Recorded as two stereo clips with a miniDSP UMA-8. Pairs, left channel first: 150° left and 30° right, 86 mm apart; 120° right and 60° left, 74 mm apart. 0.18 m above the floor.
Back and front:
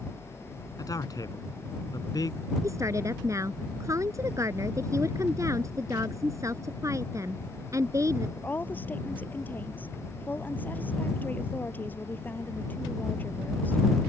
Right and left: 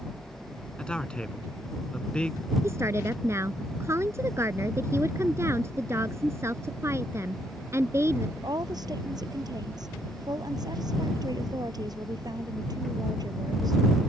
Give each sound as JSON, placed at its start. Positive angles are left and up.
{"t": 0.8, "sound": "a man speaking", "azimuth_deg": 165}
{"t": 2.6, "sound": "a woman speaking", "azimuth_deg": 15}
{"t": 8.4, "sound": "a woman speaking", "azimuth_deg": 85}